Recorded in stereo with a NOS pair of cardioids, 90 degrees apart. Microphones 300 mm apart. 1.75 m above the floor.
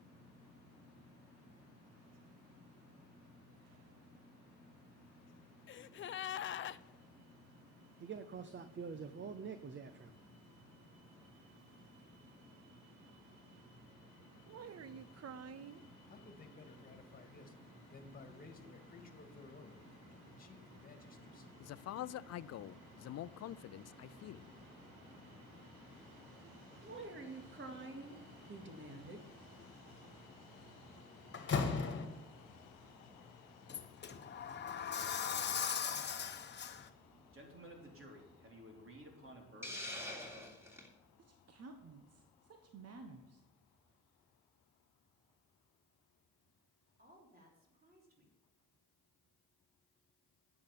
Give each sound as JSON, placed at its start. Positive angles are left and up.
{"t": 5.7, "sound": "a gasp", "azimuth_deg": 40, "distance_m": 0.5}
{"t": 8.0, "sound": "a man speaking", "azimuth_deg": -40, "distance_m": 0.7}
{"t": 14.5, "sound": "a woman speaking", "azimuth_deg": -55, "distance_m": 0.9}
{"t": 16.1, "sound": "a man speaking", "azimuth_deg": 30, "distance_m": 2.0}
{"t": 21.6, "sound": "a man speaking", "azimuth_deg": 55, "distance_m": 0.5}
{"t": 26.8, "sound": "a woman speaking", "azimuth_deg": -40, "distance_m": 2.0}
{"t": 31.3, "sound": "a door slam", "azimuth_deg": 40, "distance_m": 1.7}
{"t": 33.7, "sound": "a sliding door", "azimuth_deg": 35, "distance_m": 1.1}
{"t": 37.3, "sound": "a man speaking", "azimuth_deg": -45, "distance_m": 3.5}
{"t": 39.6, "sound": "a hiss", "azimuth_deg": -10, "distance_m": 3.0}
{"t": 41.2, "sound": "a woman speaking", "azimuth_deg": -55, "distance_m": 1.3}
{"t": 47.0, "sound": "a woman speaking", "azimuth_deg": -30, "distance_m": 3.5}